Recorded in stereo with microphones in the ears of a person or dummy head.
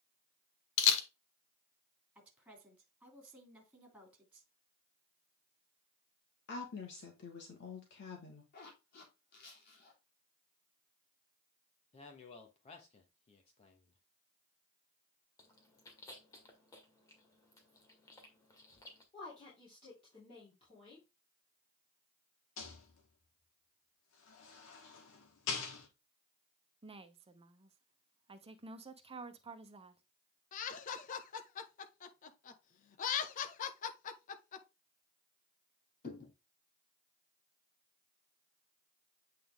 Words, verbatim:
At present, I will say nothing about it. Abner said there was an old cabin. Samuel Prescott, he exclaimed. Why can't you stick to the main point? Nay, said Miles. I take no such coward's part as that.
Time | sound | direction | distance
0.8 | a camera shutter | 75° left (ahead or behind) | 1.2 m
2.1 | a woman speaking | centre (ahead or behind) | 2.5 m
6.5 | a woman speaking | 65° left (ahead or behind) | 1.5 m
8.5 | a zipper | 60° left (ahead or behind) | 2.5 m
11.9 | a man speaking | 35° left (ahead or behind) | 1.2 m
15.4 | chewing | 25° left (ahead or behind) | 1.7 m
19.1 | a woman speaking | 35° left (ahead or behind) | 3 m
22.6 | a rattle | 65° left (ahead or behind) | 1.4 m
26.8 | a woman speaking | 35° right (ahead or behind) | 0.8 m
30.5 | laughter | 45° left (ahead or behind) | 1.1 m
36.0 | a thud | 55° left (ahead or behind) | 3 m